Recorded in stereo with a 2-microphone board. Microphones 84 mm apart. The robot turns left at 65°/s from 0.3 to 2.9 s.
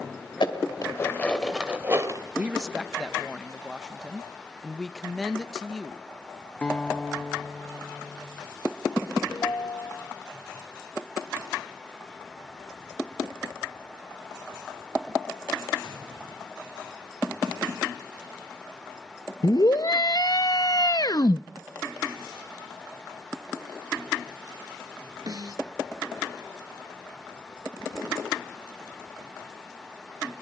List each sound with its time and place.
0.4 s dishes clattering: 70° left (ahead or behind), 2.5 m; by 2.2 s 45° right (ahead or behind), 2.5 m
2.4 s a man speaking: 150° right, 0.9 m; by 6.1 s 175° left, 0.9 m
6.6 s a guitar: 10° left (ahead or behind), 0.6 m
9.3 s a ringtone: 45° left (ahead or behind), 1.1 m
15.8 s a gunshot: 85° left, 9 m
19.4 s a scream: 45° left (ahead or behind), 1.0 m
25.3 s a snare drum: 50° right (ahead or behind), 2.5 m